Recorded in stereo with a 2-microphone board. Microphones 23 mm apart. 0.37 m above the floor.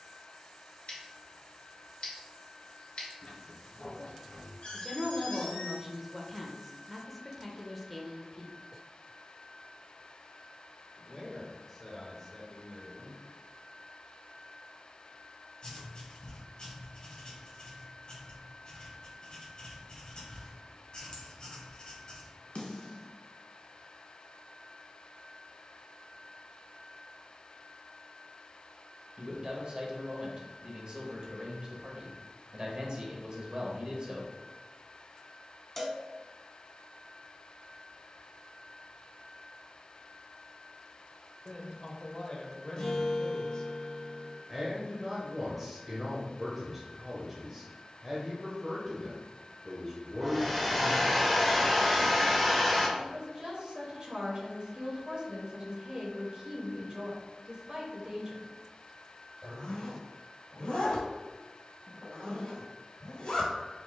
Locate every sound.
0.9 s scissors: 50° left (ahead or behind), 2.0 m
3.2 s a squeak: 60° left (ahead or behind), 0.9 m
4.7 s a woman speaking: centre (ahead or behind), 0.8 m
11.0 s a man speaking: 15° left (ahead or behind), 1.1 m
15.6 s writing: 45° left (ahead or behind), 1.8 m
22.6 s a snare drum: 65° left (ahead or behind), 1.4 m
29.2 s a man speaking: 45° right (ahead or behind), 1.2 m
35.8 s a cowbell: 15° left (ahead or behind), 0.5 m
41.5 s a woman speaking: 40° left (ahead or behind), 1.0 m
42.8 s a guitar: 40° left (ahead or behind), 1.1 m
44.5 s a man speaking: centre (ahead or behind), 1.1 m
50.2 s a hair dryer: 5° right (ahead or behind), 1.1 m
53.0 s a woman speaking: 45° right (ahead or behind), 1.5 m
59.4 s a zipper: 65° left (ahead or behind), 1.7 m